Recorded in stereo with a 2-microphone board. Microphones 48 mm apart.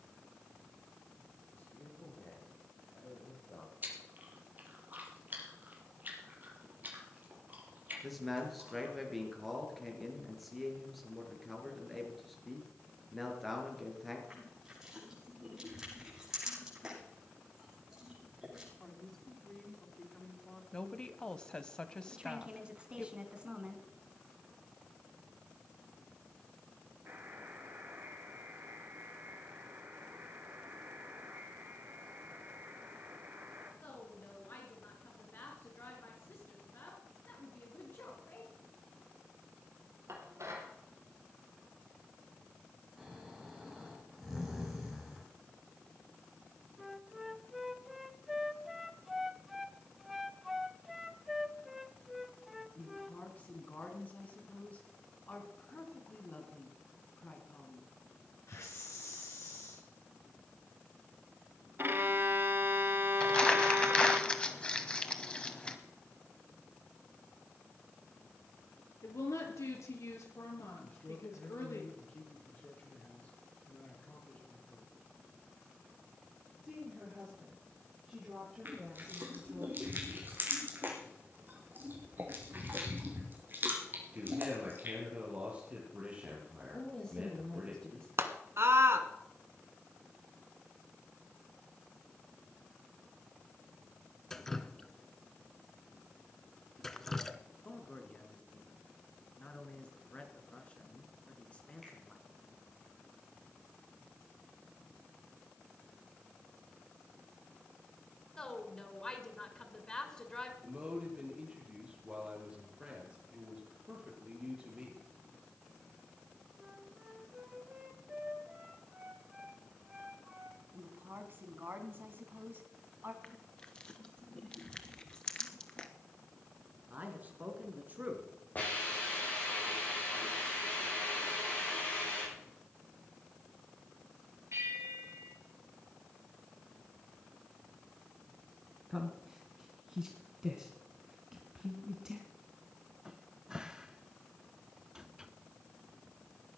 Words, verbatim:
This man, straightway being called, came in, and seeing him somewhat recovered and able to speak, knelt down and gave thanks. Nobody else has such a staff. The train came into the station at this moment. Oh no, I did not come to Bath to drive my sister to Bath. That would be a good joke, right? Gardens, I suppose, are perfectly lovely, cried Polly. It will not do to use fromage, because early... Seeing her husband, she dropped her fan into the floor. To him, a Canada lost to the British Empire meant the British. Ah! Vologorgia was deep. Not only is the breadth of Russia, but the expanse of life. Oh no, I did not come to Bath to drive. The mode had been introduced while I was in France and was perfectly new to me. The parks and gardens, I suppose, are... I have spoken the truth. Come, he's dead. Completely dead.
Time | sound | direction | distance
1.5 | a man speaking | 40° left (ahead or behind) | 8.5 m
3.8 | chewing | 35° right (ahead or behind) | 4 m
8.0 | a man speaking | centre (ahead or behind) | 4.5 m
14.3 | crushing | 10° right (ahead or behind) | 9 m
18.8 | a woman speaking | 10° left (ahead or behind) | 2.5 m
20.7 | a woman speaking | 15° left (ahead or behind) | 1.0 m
22.1 | a woman speaking | 20° right (ahead or behind) | 2.5 m
27.1 | a buzzer | 45° right (ahead or behind) | 2.5 m
33.8 | a woman speaking | 50° left (ahead or behind) | 3.5 m
40.1 | dishes clattering | 75° right (ahead or behind) | 4.5 m
43.0 | snoring | centre (ahead or behind) | 5 m
46.8 | a flute | 5° right (ahead or behind) | 0.8 m
52.8 | a woman speaking | 30° left (ahead or behind) | 3 m
58.5 | a hiss | 65° left (ahead or behind) | 4 m
61.8 | a violin | 45° right (ahead or behind) | 0.9 m
63.2 | crumpling | 20° left (ahead or behind) | 1.5 m
69.0 | a woman speaking | 75° left (ahead or behind) | 4.5 m
70.8 | a man speaking | 35° left (ahead or behind) | 5 m
76.6 | a woman speaking | 5° right (ahead or behind) | 6 m
78.7 | crushing | 40° right (ahead or behind) | 4 m
84.1 | a man speaking | 25° right (ahead or behind) | 5 m
86.7 | a woman speaking | 20° left (ahead or behind) | 7 m
88.2 | a scream | 60° right (ahead or behind) | 2 m
94.3 | dripping | 5° left (ahead or behind) | 0.9 m
97.7 | a man speaking | 25° left (ahead or behind) | 2.5 m
101.8 | a finger snap | 10° left (ahead or behind) | 6.5 m
108.4 | a woman speaking | 15° left (ahead or behind) | 2.5 m
110.6 | a man speaking | 20° right (ahead or behind) | 6 m
116.6 | a flute | 25° right (ahead or behind) | 8.5 m
120.7 | a woman speaking | 45° right (ahead or behind) | 2.5 m
123.2 | crushing | 15° left (ahead or behind) | 1.4 m
126.9 | a man speaking | 35° right (ahead or behind) | 3 m
128.6 | a hiss | 35° left (ahead or behind) | 7.5 m
134.5 | a bell | 65° right (ahead or behind) | 3.5 m
138.9 | a man speaking | 10° right (ahead or behind) | 1.9 m
143.1 | a cupboard door | 15° right (ahead or behind) | 0.7 m